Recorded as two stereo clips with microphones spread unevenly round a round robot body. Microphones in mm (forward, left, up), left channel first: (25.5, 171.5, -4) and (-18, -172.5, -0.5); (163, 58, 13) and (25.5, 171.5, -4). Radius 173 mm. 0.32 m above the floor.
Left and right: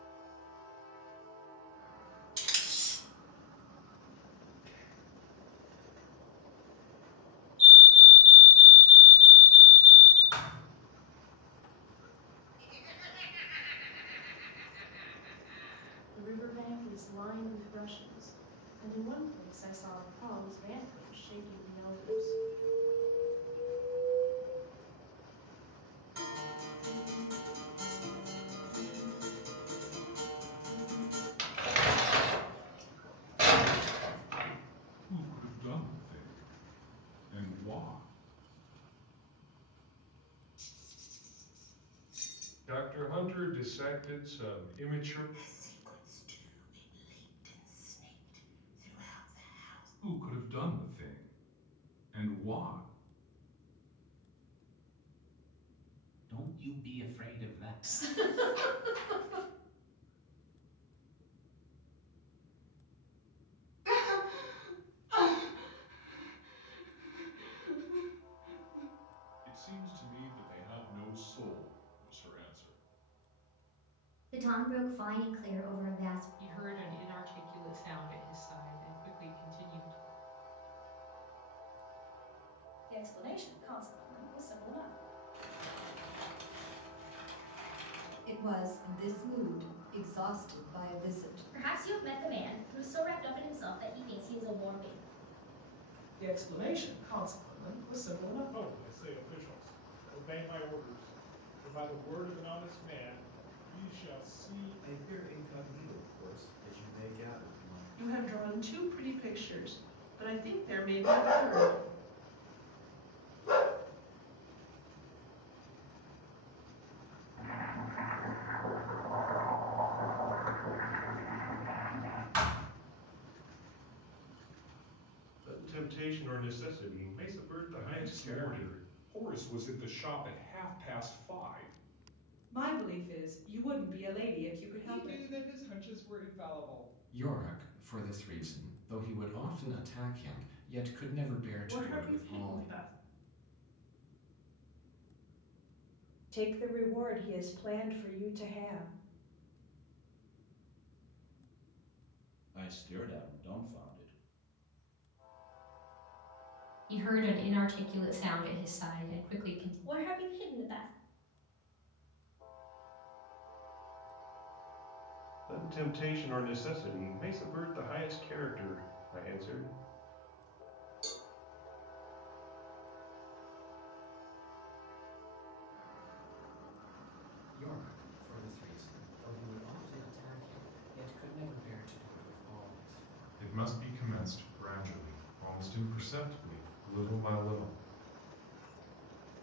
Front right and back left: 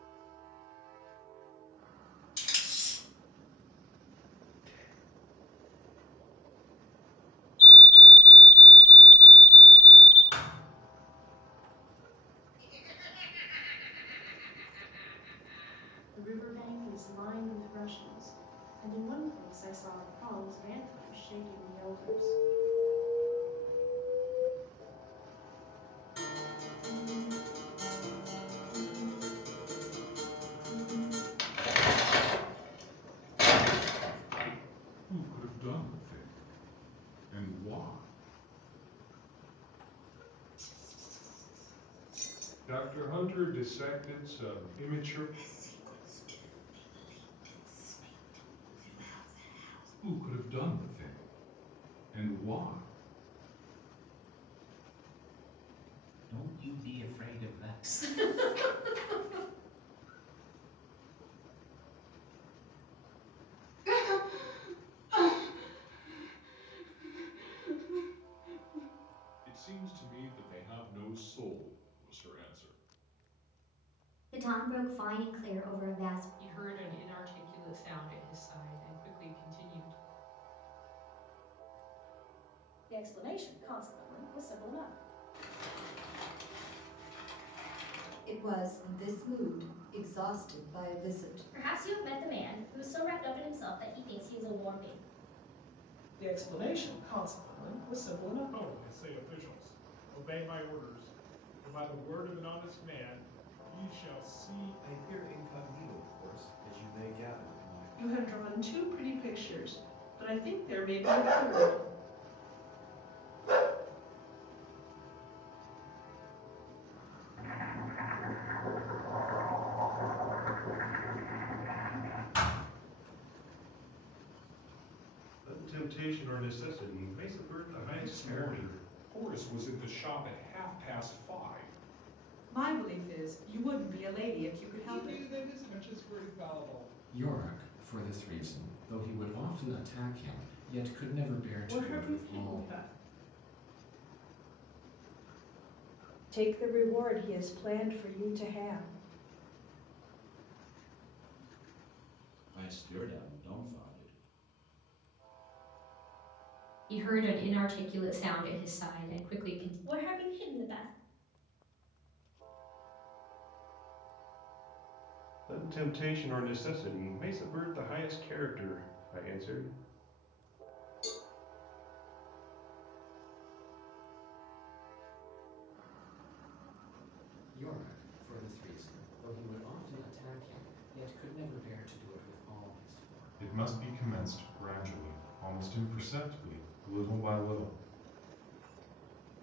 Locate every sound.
2.4 s tape being pulled: 70° right, 1.8 m
4.7 s whispering: 140° right, 1.4 m
7.6 s a fire alarm: 175° left, 1.8 m
10.3 s a thud: 5° left, 0.6 m
12.6 s laughter: 60° right, 1.6 m
16.1 s a woman speaking: 140° right, 1.7 m
22.1 s an alarm: 25° left, 0.9 m
26.1 s a guitar: 110° right, 1.7 m
31.4 s crumpling: 35° right, 0.6 m
35.1 s a man speaking: 20° left, 1.3 m
40.6 s keys jangling: 130° left, 0.9 m
42.7 s a man speaking: 135° right, 1.6 m
45.3 s whispering: 160° left, 1.4 m
50.0 s a man speaking: 135° right, 1.7 m
56.3 s a man speaking: 175° left, 1.7 m
57.8 s a giggle: 145° right, 1.6 m
63.9 s a gasp: 160° right, 1.5 m
69.5 s a man speaking: 150° right, 1.2 m
74.3 s a woman speaking: 120° right, 1.1 m
76.4 s a woman speaking: 150° right, 1.7 m
82.9 s a woman speaking: 80° right, 1.4 m
85.3 s crumpling: 60° right, 1.0 m
88.3 s a woman speaking: 55° right, 1.2 m
91.5 s a woman speaking: 70° right, 1.9 m
96.2 s a woman speaking: 120° right, 1.8 m
98.5 s a man speaking: 35° left, 1.2 m
104.8 s a man speaking: 95° right, 1.3 m
108.0 s a woman speaking: 80° right, 1.8 m
111.0 s a dog barking: 135° left, 0.9 m
117.4 s boiling: 130° right, 1.8 m
122.3 s a thud: 130° right, 1.7 m
125.4 s a man speaking: 75° right, 1.9 m
127.8 s a man speaking: 170° right, 1.3 m
132.5 s a woman speaking: 55° left, 1.2 m
134.8 s a woman speaking: 145° left, 1.6 m
137.1 s a man speaking: 5° right, 1.6 m
141.7 s a woman speaking: 75° right, 1.1 m
146.3 s a woman speaking: 10° left, 0.9 m
152.5 s a man speaking: 120° left, 1.2 m
156.9 s a woman speaking: 110° right, 1.7 m
159.8 s a woman speaking: 145° left, 1.7 m
165.5 s a man speaking: straight ahead, 1.1 m
171.0 s a cowbell: 80° right, 0.9 m
177.5 s a man speaking: 40° right, 0.9 m
183.4 s a man speaking: 135° right, 1.7 m